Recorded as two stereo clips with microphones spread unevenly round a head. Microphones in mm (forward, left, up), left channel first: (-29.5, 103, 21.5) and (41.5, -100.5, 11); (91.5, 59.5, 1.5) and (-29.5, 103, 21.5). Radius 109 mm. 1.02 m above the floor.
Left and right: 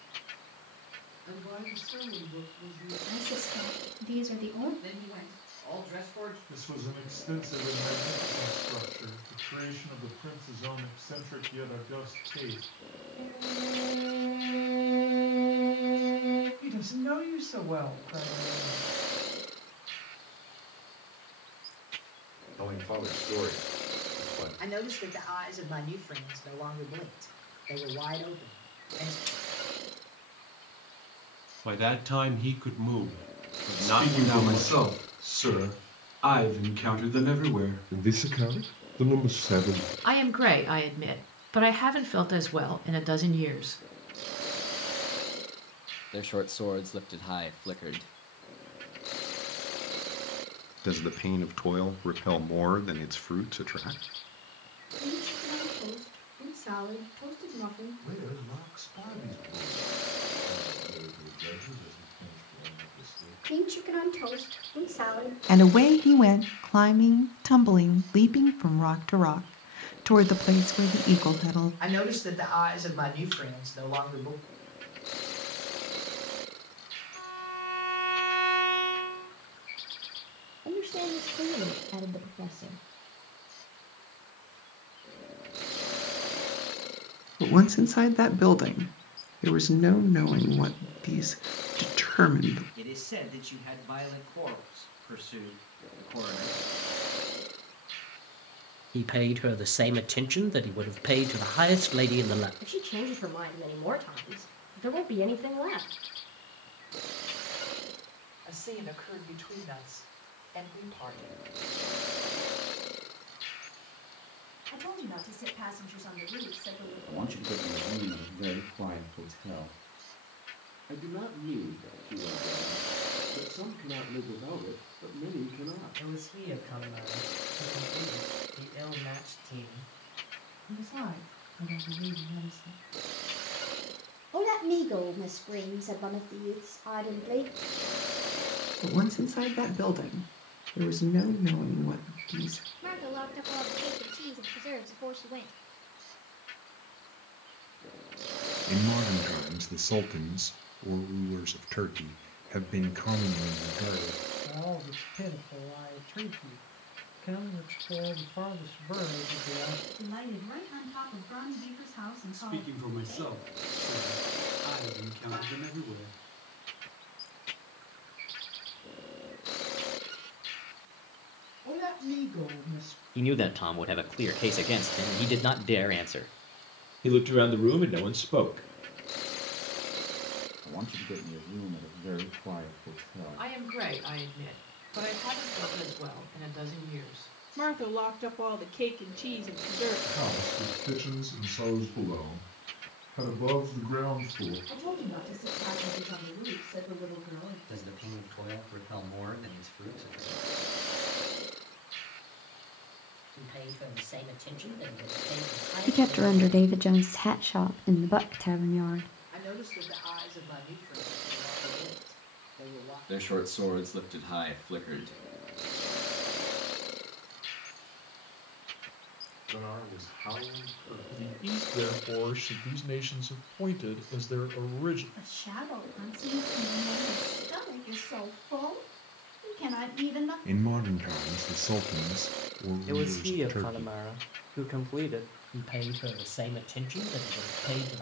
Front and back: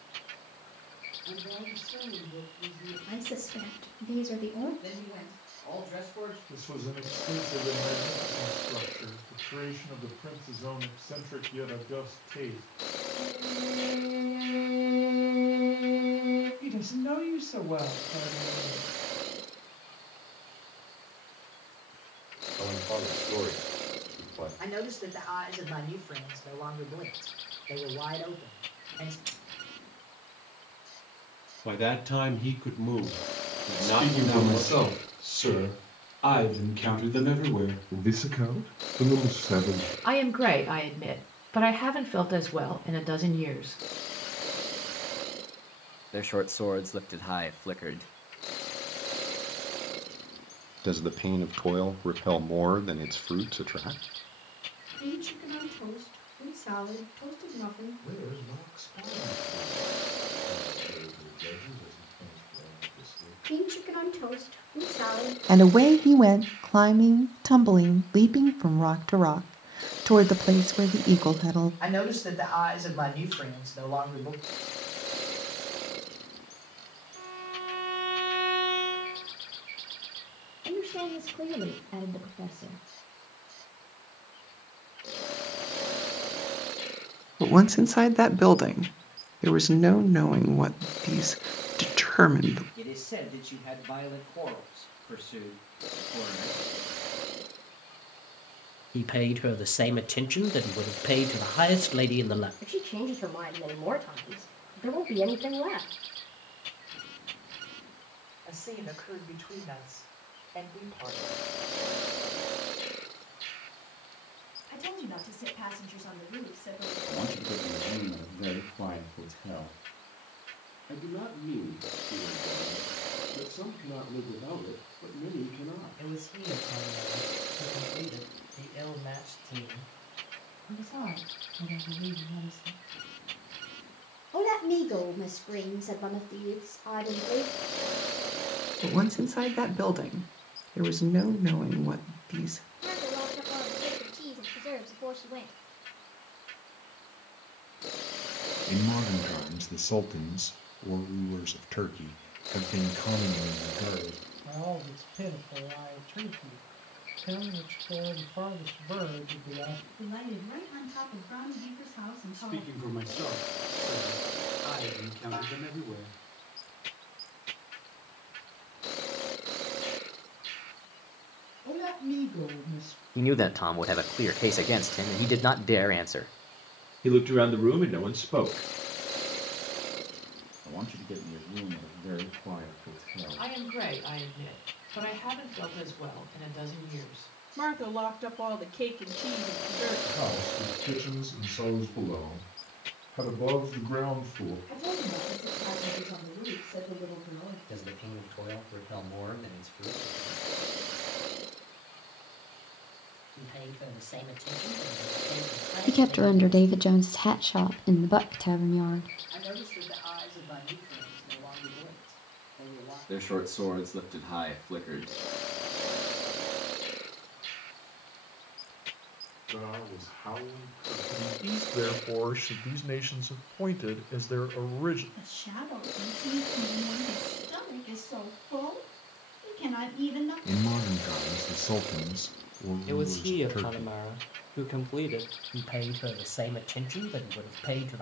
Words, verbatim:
And why the sewing book was I used. suspect these are the only ones. All dress forged? This was an extensive and magnificent structure, the creation of the prince's own eccentric yet august taste. He doesn't know you so well, cried Mary. Going forward, Gloria. What? I noticed that the eyes of my new friends no longer blinked. They were wide open. And by that time he could move. Not Speaking for myself, sir, I've encountered them everywhere. In this account, the number seven. I am gray, I admit, but I haven't felt as well in a dozen years. Their short swords lifted high flickered. Does the pain of toil repel more than its fruits attract? Cream chicken on toast, fruit salad, toasted muffin. Where's Mark Spivey? Cream chicken on toast, fruit salad. And away he went, climbing, tumbling, leaping from rock to rock, toward the place where the eagle huddled. I noticed that the eyes of my new friends no longer blinked. Understand this clearly, added the professor. But once inside that building, there was no knowing what these determined. It is said that you had violent quarrels, pursued the coroner. He paid her the same attention that he would have paid to the highest lady in the land. If she changes her mind many more times, there won't be anything left. A scene occurred between us, and we parted. I told you not to sit passengers on the roof, said the lead. I want you to get me a room at a very quiet hotel. I do not mean, she went on, that some cannot live without it, but many cannot. It was he of Carmela who completed the ill-matched team. It was I, but I believe you noticed it. Oh, let me go, Miss Green, said one of the youths ardently. But once inside that building, there was no knowing what these... Margot locked up all the cake and cheese and preserves before she went. In modern times, the sultans, or rulers of Turkey, have been commonly regarded. By all that's pitiful, I entreat you, come and explore the farthest verge of the ice. We lighted right on top of Brownie Beaver's house and called... Speaking for myself, sir, I've encountered them everywhere. Oh, let me go, Miss... He knew that Tom would have a clear case against him, and he did not dare answer. He looked around the room and no one spoke. I want you to get me a room at a very quiet hotel. I am gray, I admit, but I haven't felt as well in a dozen years. Martha locked up all the cake and cheese and preserves. The house, with kitchens and cellars below, had above the ground floor. I told you not to sit passengers on the roof, said the little girl. Does the pain of toil repel more than its fruits attract? He paid her the same attention that he would have paid to the highest... He kept her under David Jones's hat shop in the Buck Tavern yard. I noticed that the eyes of my new friends no longer blinked. They were wide. Their short swords lifted high flickered. Dar was howling purpose. The East, therefore, should these nations have pointed as their original. A shadow unseen even when his stomach is so full, he cannot even... In modern times, the sultans, or rulers of Turkey... It was he of Connemara who completed and paid her the same attention that he would have paid to the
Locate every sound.
1.2 s a woman speaking: 50° right, 5 m
3.1 s a woman speaking: 75° right, 2.5 m
4.8 s a man speaking: 50° right, 3 m
6.5 s a man speaking: 100° right, 2 m
13.2 s a violin: 20° right, 6.5 m
16.6 s a woman speaking: 30° right, 4.5 m
22.6 s a man speaking: 100° right, 3 m
24.6 s a man speaking: 120° right, 2.5 m
29.3 s scissors: 145° right, 2.5 m
31.6 s a man speaking: 60° right, 1.4 m
33.8 s a man speaking: 60° right, 4.5 m
37.9 s a man speaking: 120° right, 0.9 m
40.0 s a woman speaking: 100° right, 0.9 m
46.1 s a man speaking: 40° left, 0.5 m
50.8 s a man speaking: 105° left, 0.6 m
54.9 s a woman speaking: 25° right, 2.5 m
58.0 s a man speaking: 70° right, 3.5 m
63.4 s a woman speaking: 60° right, 2.5 m
65.5 s a woman speaking: 95° left, 0.6 m
71.8 s a man speaking: 100° right, 3.5 m
73.3 s a thud: 85° right, 1.4 m
77.1 s a violin: 30° right, 4 m
80.7 s a woman speaking: 120° right, 0.9 m
87.4 s a woman speaking: 70° left, 0.6 m
92.8 s a man speaking: 70° right, 1.9 m
98.9 s a man speaking: 25° right, 0.6 m
102.6 s a woman speaking: 95° right, 1.7 m
108.5 s a woman speaking: 100° right, 3.5 m
114.7 s a woman speaking: 20° right, 3 m
117.1 s a man speaking: 20° right, 1.0 m
120.9 s a man speaking: 30° right, 1.4 m
126.0 s a man speaking: 35° right, 4.5 m
130.7 s a woman speaking: 20° right, 6 m
134.3 s a woman speaking: 10° right, 1.4 m
138.8 s a woman speaking: 70° left, 1.0 m
142.8 s a woman speaking: 125° right, 1.6 m
148.7 s a man speaking: 30° right, 0.7 m
154.4 s a man speaking: 150° left, 1.3 m
160.0 s a woman speaking: 35° right, 5.5 m
162.3 s a man speaking: 100° right, 2.0 m
165.3 s a snare drum: 30° right, 5 m
171.6 s a woman speaking: 25° right, 5.5 m
173.2 s a man speaking: 45° left, 0.6 m
177.0 s a man speaking: 110° right, 0.9 m
180.7 s a man speaking: 135° right, 1.0 m
183.4 s a woman speaking: 20° right, 2.5 m
187.6 s a woman speaking: 125° right, 1.5 m
190.1 s a man speaking: 70° right, 4.5 m
194.7 s a woman speaking: 25° right, 6.5 m
197.7 s a man speaking: 40° right, 3.5 m
203.4 s a man speaking: 20° right, 2.5 m
205.9 s a woman speaking: 30° left, 0.6 m
209.3 s a man speaking: 75° right, 3 m
213.1 s a man speaking: 90° right, 1.8 m
219.5 s a man speaking: 95° right, 3 m
221.1 s a man speaking: 45° left, 0.9 m
225.2 s a woman speaking: 45° right, 4.5 m
230.4 s a man speaking: 35° right, 0.5 m
232.9 s a man speaking: 5° left, 0.9 m
235.5 s a man speaking: 40° left, 0.9 m